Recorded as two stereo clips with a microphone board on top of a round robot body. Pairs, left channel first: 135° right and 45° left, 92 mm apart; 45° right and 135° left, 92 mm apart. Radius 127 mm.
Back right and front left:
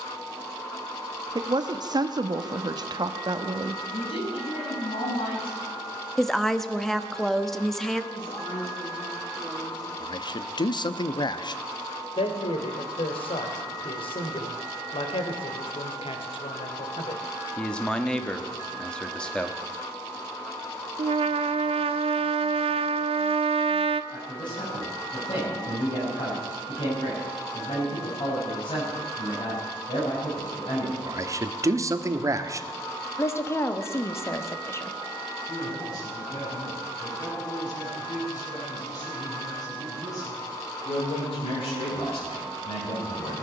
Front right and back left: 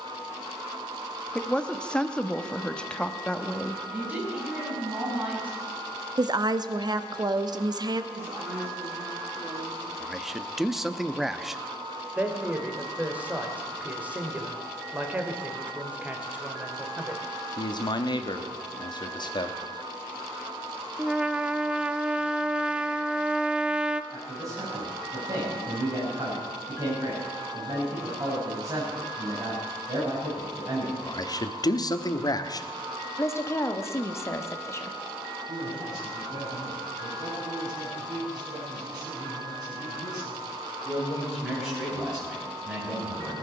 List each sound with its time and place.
1.4 s a woman speaking: 30° left, 1.3 m
3.9 s a woman speaking: 150° right, 5 m
6.2 s a woman speaking: 140° left, 1.1 m
8.1 s a woman speaking: 160° right, 7.5 m
10.0 s a man speaking: 140° right, 1.0 m
12.2 s a man speaking: 150° right, 2.5 m
17.6 s a man speaking: 60° right, 1.7 m
21.0 s a trumpet: 55° left, 0.6 m
24.1 s a man speaking: 170° right, 5.5 m
31.1 s a man speaking: 5° right, 1.2 m
33.2 s a woman speaking: 90° right, 1.5 m
35.5 s a man speaking: 175° left, 7 m
40.9 s a man speaking: 140° right, 10 m